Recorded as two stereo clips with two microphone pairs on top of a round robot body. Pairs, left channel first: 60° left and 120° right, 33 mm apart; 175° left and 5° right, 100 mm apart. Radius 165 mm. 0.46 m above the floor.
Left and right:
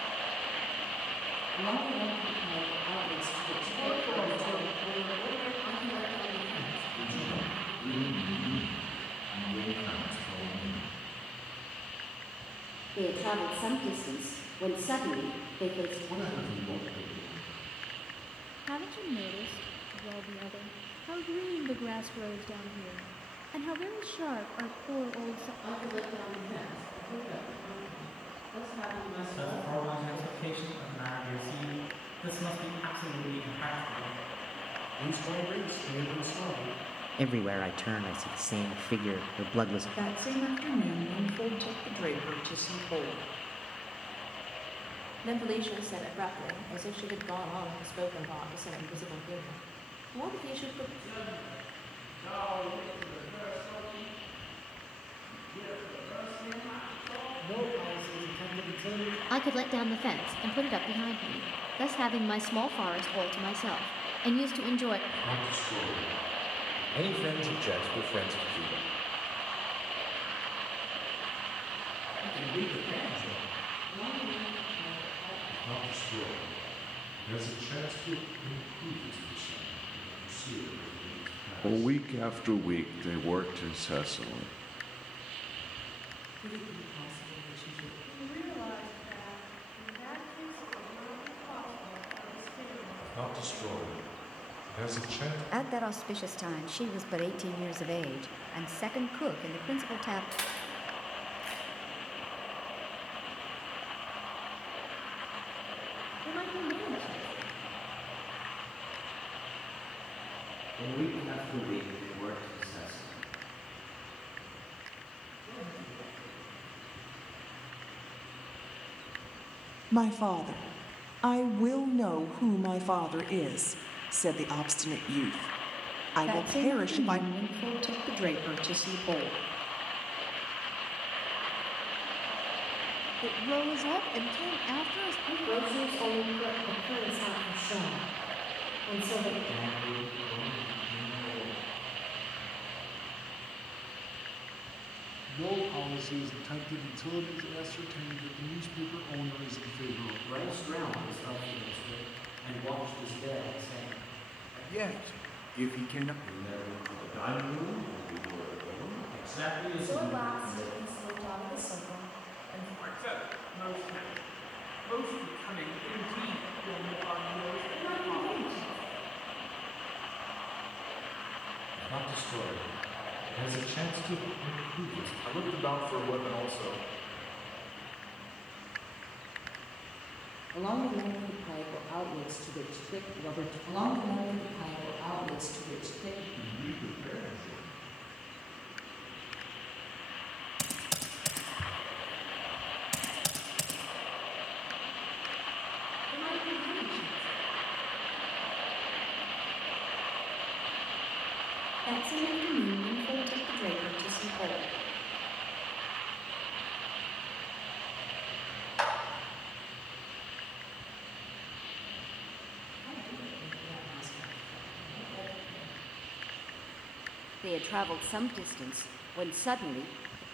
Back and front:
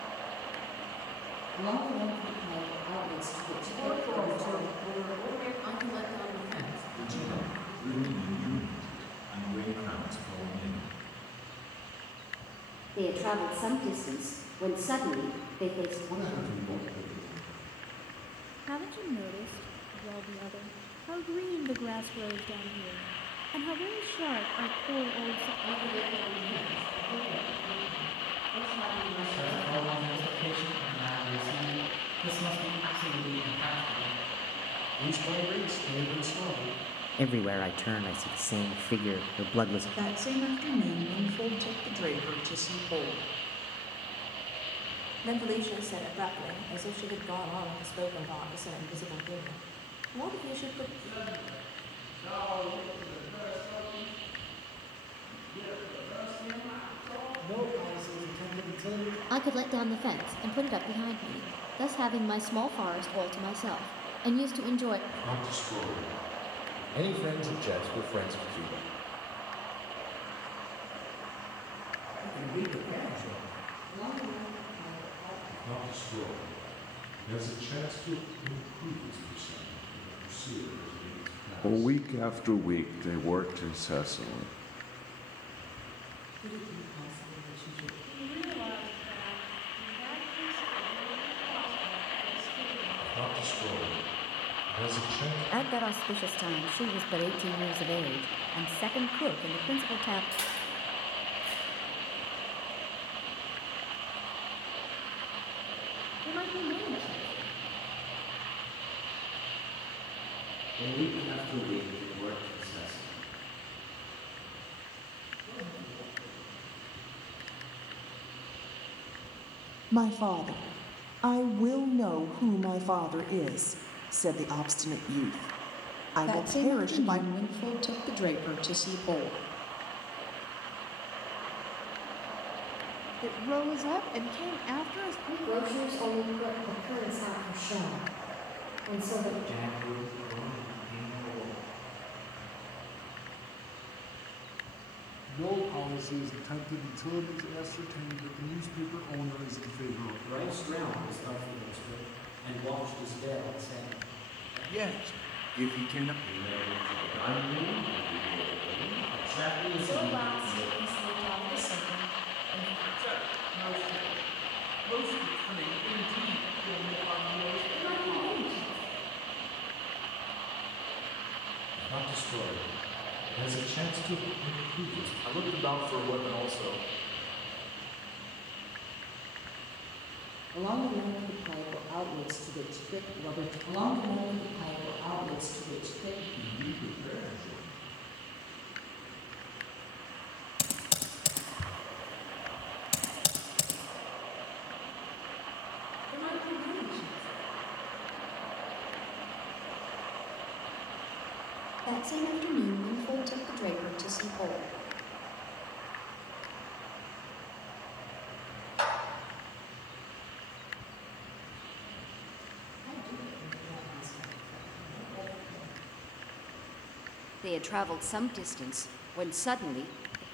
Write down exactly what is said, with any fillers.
Along the way, prepare the outlets to which you go for the tour. I can let down the fence. The joy, bring you and bring crowds following. They had travelled some distance when suddenly they faced one of them. Haven't you noticed, drawled the other, how green the grass grows down here, and how very sharp our poor old I can let down the fence. Such prolonged multiplication of land received, this must be absolutely impassable. These strawberries, they have been swallowed. Everywhere I turn, I see the same figure, the bloodless. That same afternoon, Wingfold took the draper to see Bold. Then Felicia said abruptly, as if she had gone on with the spoken thought with some invisible humor, what if you should put... I could let down the fence and put it up behind me, thus having my small forest all to myself, and used to enjoy it. Not destroyed. Any friends of Jess were friends of Cuba. I can read the fence. Not destroyed. There's a chance to improve his position. Well, week after week, they worked incessantly. Could it be possible that she should... We realized that in that case it would be possible to escape. Not destroyed. There's a chance... At that auspicious time, she was but eighteen years of age, and second cook in the principal tap... There might be many chances. And week after week, they worked incessantly. My father. I will know who my father is, said the obstinate youth. I will perish if I... Wingfold took the draper to see Bold. It rose up and came after us. Roses only put the currents out for show. And so they... No policy is attempted until it is ascertained that the newspaper owner is in favor of it. Ralph Brown was understood and watched his bell, saying, yes, if he cannot be married to the dining room, exactly as so at last he slipped out of the circle and accepted most of it. Most of the cunning indeed will make our meals and not be not destroyed. There's a chance to improve it. I looked about for a weapon also. Along the line of the pipe were outlets to which thick rubber... Along the line of the pipe were outlets to which thick... That same afternoon, Wingfold took the draper to see Bold. They had traveled some distance when suddenly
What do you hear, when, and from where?
1.6 s a woman speaking: 5° right, 6.5 m
3.6 s a woman speaking: 55° left, 5 m
5.6 s a woman speaking: 60° left, 4.5 m
6.9 s a man speaking: 50° left, 5.5 m
13.0 s a woman speaking: 70° left, 1.9 m
16.1 s a man speaking: 60° right, 3.5 m
18.7 s a woman speaking: 75° right, 1.0 m
25.6 s a woman speaking: 30° right, 9 m
29.4 s a man speaking: 25° left, 6.5 m
35.0 s a man speaking: 60° left, 3.5 m
37.2 s a man speaking: 175° left, 0.7 m
40.0 s a woman speaking: 55° left, 2 m
45.2 s a woman speaking: 70° right, 2 m
51.0 s a woman speaking: 25° left, 6.5 m
57.4 s a man speaking: 30° left, 3.5 m
59.3 s a woman speaking: 15° left, 1.2 m
65.1 s a man speaking: 45° left, 5 m
66.9 s a man speaking: 50° right, 2.5 m
72.2 s a man speaking: 55° right, 8 m
73.9 s a woman speaking: 40° right, 8 m
75.5 s a man speaking: 25° right, 6 m
81.6 s a man speaking: 155° left, 0.8 m
86.4 s a woman speaking: 35° right, 4 m
88.1 s a woman speaking: 50° left, 3 m
93.0 s a man speaking: 45° right, 4 m
95.5 s a woman speaking: 160° left, 1.0 m
100.3 s crushing: 20° right, 3.5 m
106.2 s a woman speaking: 70° left, 1.6 m
110.8 s a man speaking: 10° left, 5.5 m
115.5 s a man speaking: 5° left, 7 m
119.9 s a woman speaking: 40° right, 0.9 m
126.3 s a woman speaking: 170° right, 1.4 m
133.2 s a woman speaking: 75° left, 0.9 m
135.3 s a woman speaking: 25° left, 2.5 m
139.5 s a man speaking: 10° right, 8 m
145.3 s a man speaking: 120° left, 1.7 m
150.2 s a man speaking: 5° left, 7.5 m
154.7 s a man speaking: 75° left, 1.4 m
156.2 s a man speaking: 25° right, 6.5 m
159.8 s a woman speaking: 80° right, 3.5 m
162.8 s a woman speaking: 10° left, 5 m
167.7 s a woman speaking: 20° left, 6 m
171.8 s a man speaking: 20° left, 4.5 m
175.2 s a man speaking: 40° left, 3 m
180.5 s a woman speaking: 40° left, 1.8 m
183.7 s a woman speaking: 45° right, 5 m
186.2 s a man speaking: 55° right, 7.5 m
190.6 s typing on a keyboard: 145° left, 0.7 m
196.1 s a woman speaking: 25° right, 9 m
201.9 s a woman speaking: 150° right, 2.5 m
208.8 s a clap: 25° right, 4 m
212.8 s a woman speaking: 35° right, 6.5 m
217.4 s a woman speaking: 95° right, 0.8 m